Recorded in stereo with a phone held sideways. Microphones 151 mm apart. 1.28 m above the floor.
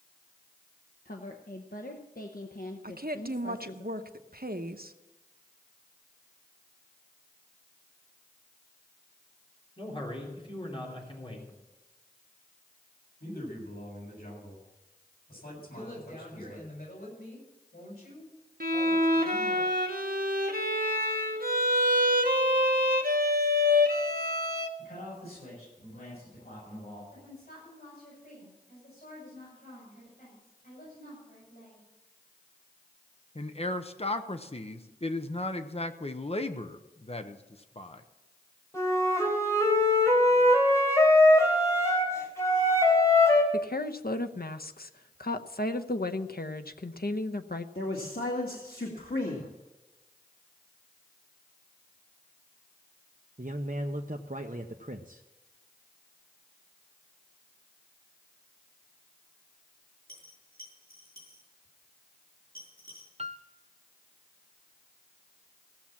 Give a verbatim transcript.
Cover a buttered baking pan. I can't do much at work that pays. No hurry. If you are not, I can wait. Neither of you belong in the jungle. A slight smile. You'll live down here in the middle with me, won't you? Cut off the switch and glanced at the clock on the wall. But when Scotland lost her freedom, as the sword was not drawn in her defense, I looked not where it lay. In aristocracies, it is not exactly labor that is despised. The carriage load of masks caught sight of the wedding carriage containing the bride. There was silence supreme. The young man looked up brightly at the prince.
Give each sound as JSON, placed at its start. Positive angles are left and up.
{"t": 1.1, "sound": "a woman speaking", "side_deg": 70, "distance_m": 1.1}
{"t": 2.8, "sound": "a woman speaking", "side_deg": -80, "distance_m": 0.9}
{"t": 9.8, "sound": "a man speaking", "side_deg": 35, "distance_m": 3.0}
{"t": 13.2, "sound": "a man speaking", "side_deg": 85, "distance_m": 7.0}
{"t": 15.7, "sound": "a woman speaking", "side_deg": 85, "distance_m": 8.5}
{"t": 18.6, "sound": "a violin", "side_deg": -70, "distance_m": 1.2}
{"t": 24.8, "sound": "a man speaking", "side_deg": 85, "distance_m": 9.0}
{"t": 27.1, "sound": "a woman speaking", "side_deg": 80, "distance_m": 7.5}
{"t": 33.4, "sound": "a man speaking", "side_deg": 40, "distance_m": 0.8}
{"t": 38.7, "sound": "a flute", "side_deg": 20, "distance_m": 3.0}
{"t": 43.5, "sound": "a woman speaking", "side_deg": 80, "distance_m": 0.8}
{"t": 47.8, "sound": "a man speaking", "side_deg": 75, "distance_m": 2.0}
{"t": 53.4, "sound": "a man speaking", "side_deg": -60, "distance_m": 0.7}
{"t": 60.1, "sound": "a dropped coin", "side_deg": 80, "distance_m": 5.5}
{"t": 63.2, "sound": "a piano", "side_deg": -45, "distance_m": 0.6}